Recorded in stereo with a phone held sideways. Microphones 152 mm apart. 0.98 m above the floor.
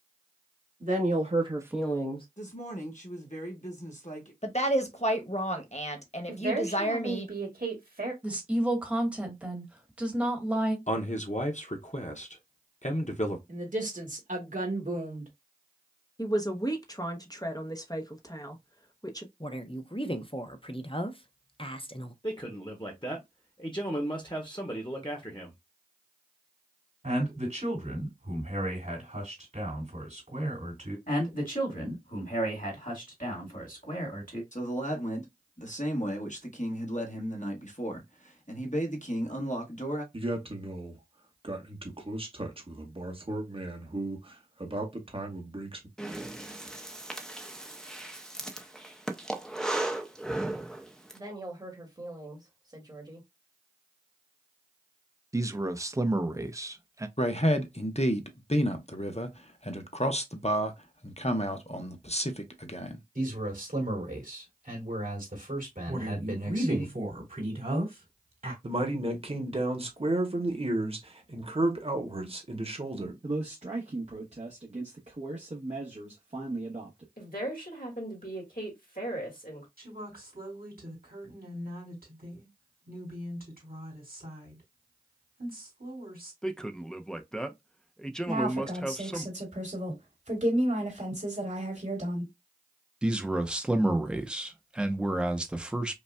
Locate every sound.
0.8 s a woman speaking: 60° right (ahead or behind), 1.7 m; by 2.3 s 40° left (ahead or behind), 1.1 m
2.4 s a woman speaking: 55° left (ahead or behind), 1.0 m
4.4 s a woman speaking: 45° left (ahead or behind), 0.8 m
6.3 s a woman speaking: 75° right (ahead or behind), 1.8 m
8.2 s a woman speaking: 10° right (ahead or behind), 1.3 m
10.9 s a man speaking: 50° left (ahead or behind), 0.6 m
13.5 s a woman speaking: 60° right (ahead or behind), 1.4 m
16.2 s a man speaking: 25° left (ahead or behind), 0.7 m
19.4 s a woman speaking: 35° left (ahead or behind), 0.6 m
22.2 s a man speaking: 30° left (ahead or behind), 0.8 m
27.0 s a man speaking: 55° right (ahead or behind), 2.5 m
31.1 s a man speaking: 65° left (ahead or behind), 2 m
34.5 s a man speaking: 50° left (ahead or behind), 1.1 m
40.1 s a man speaking: 35° right (ahead or behind), 1.1 m
46.0 s breathing: 5° left (ahead or behind), 0.6 m
51.1 s a woman speaking: 25° right (ahead or behind), 1.5 m
55.3 s a man speaking: 20° right (ahead or behind), 0.6 m
57.2 s a man speaking: 45° left (ahead or behind), 0.6 m
63.1 s a man speaking: 60° right (ahead or behind), 2.5 m
65.9 s a woman speaking: 70° right (ahead or behind), 2.5 m
68.6 s a man speaking: 40° right (ahead or behind), 0.9 m
73.2 s a man speaking: 45° right (ahead or behind), 0.9 m
77.2 s a woman speaking: 70° left (ahead or behind), 1.7 m
79.8 s a woman speaking: 75° right (ahead or behind), 2.5 m
86.4 s a man speaking: 5° left (ahead or behind), 0.5 m
88.3 s a woman speaking: 55° right (ahead or behind), 2.5 m
93.0 s a man speaking: 5° right (ahead or behind), 0.6 m